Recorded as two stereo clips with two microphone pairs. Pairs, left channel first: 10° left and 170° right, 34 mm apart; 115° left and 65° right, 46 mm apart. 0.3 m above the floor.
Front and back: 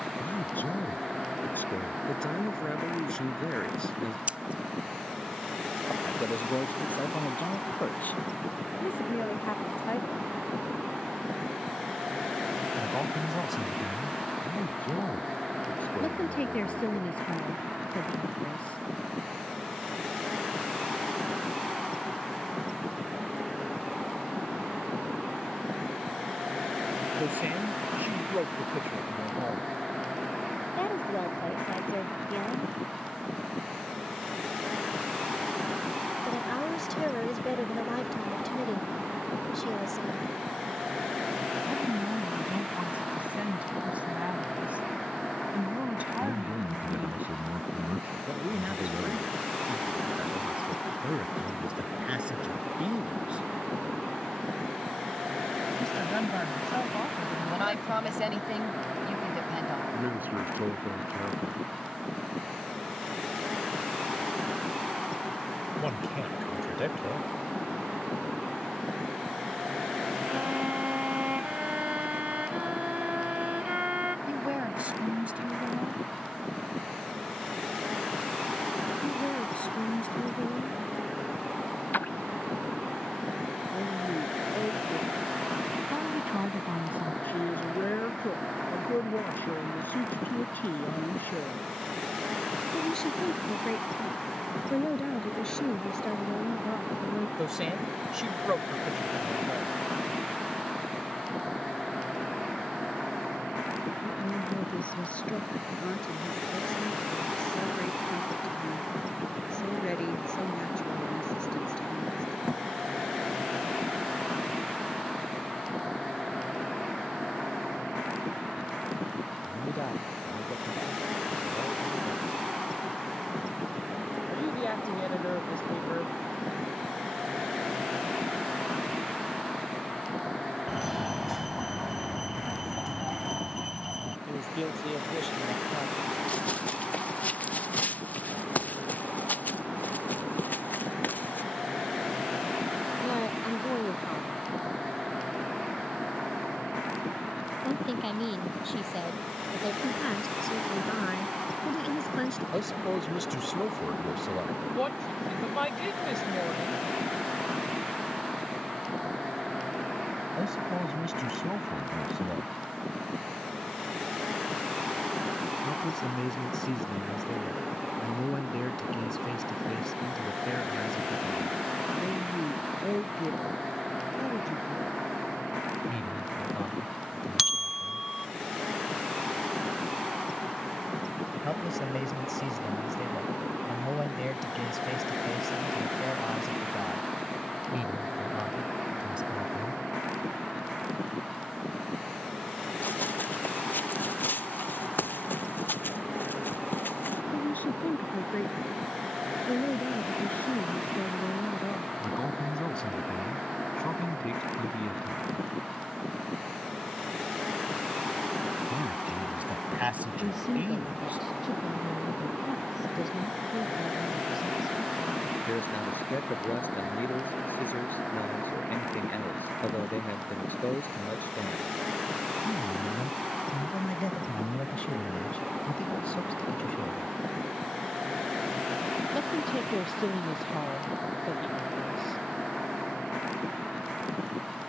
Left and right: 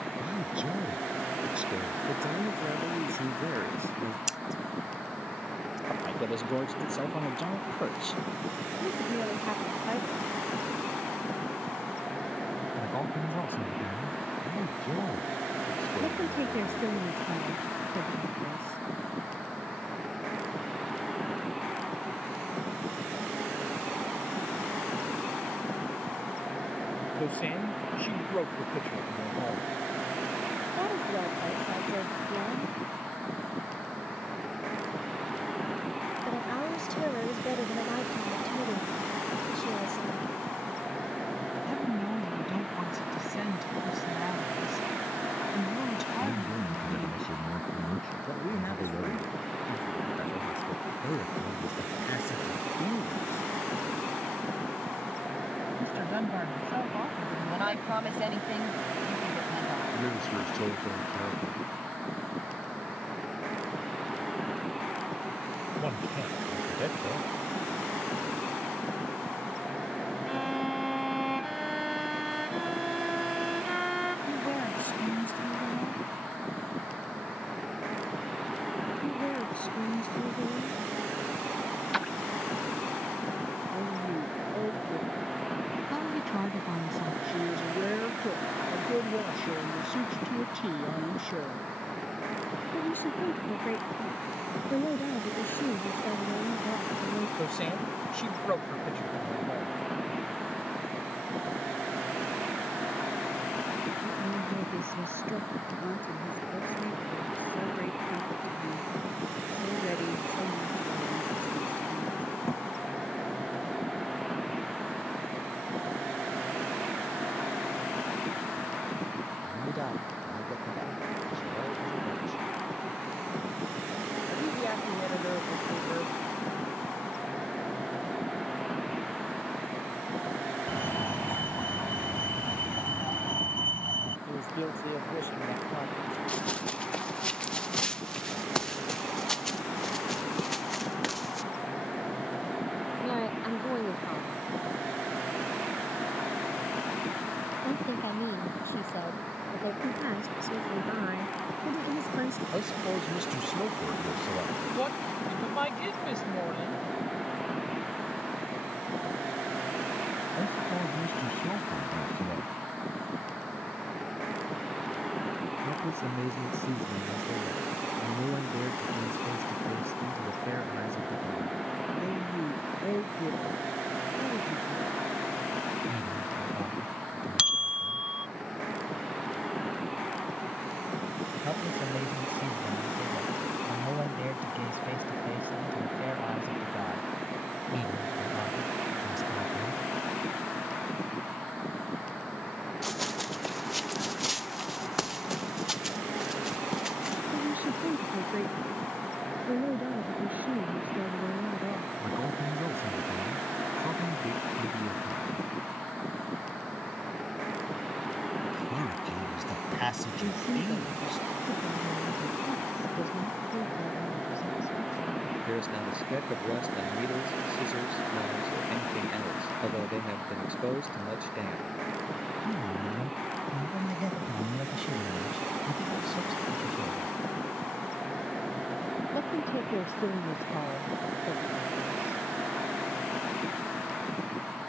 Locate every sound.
0.2 s a man speaking: straight ahead
2.1 s a man speaking: 55° right
4.3 s scissors: 140° right
5.9 s a man speaking: 40° left
8.8 s a woman speaking: 5° left
12.8 s a man speaking: 100° left
14.4 s a man speaking: 50° left
16.0 s a woman speaking: 40° right
27.2 s a man speaking: 170° left
30.8 s a woman speaking: 30° right
36.2 s a woman speaking: 65° left
41.7 s a woman speaking: 145° right
46.2 s a man speaking: 170° right
48.3 s a man speaking: 140° left
50.9 s a man speaking: 135° left
55.8 s a woman speaking: 55° right
57.4 s a woman speaking: 105° right
59.9 s a man speaking: 165° right
65.8 s a man speaking: 85° right
70.3 s a violin: 150° right
74.3 s a woman speaking: 155° left
79.0 s a woman speaking: 55° left
81.9 s a splash: 35° left
83.7 s a woman speaking: 25° right
85.9 s a woman speaking: 150° right
87.2 s a woman speaking: 10° left
92.7 s a woman speaking: 75° left
97.4 s a man speaking: 145° left
104.0 s a woman speaking: 35° right
105.7 s a woman speaking: 70° left
112.5 s a thud: 120° left
119.4 s a man speaking: 25° left
124.3 s a woman speaking: 60° left
130.7 s a fire alarm: 105° left
134.3 s a man speaking: 90° left
136.3 s running footsteps: 55° left; by 141.5 s 30° left
143.0 s a woman speaking: 50° left
147.6 s a woman speaking: 95° left
149.8 s a woman speaking: 60° right
152.5 s a man speaking: 75° right
154.7 s a woman speaking: 65° left
160.4 s a man speaking: 120° left
165.6 s a man speaking: 65° right
172.0 s a woman speaking: 95° left
175.9 s a man speaking: 20° right
177.4 s a bell: 95° right
181.4 s a man speaking: 70° right
187.7 s a man speaking: 150° right
192.8 s running footsteps: 30° left; by 197.2 s 15° left
197.3 s a woman speaking: 15° right
202.0 s a man speaking: 45° right
208.5 s a man speaking: 145° right
210.2 s a woman speaking: 110° left
215.5 s a man speaking: straight ahead
222.4 s a man speaking: 5° left
229.1 s a woman speaking: 95° left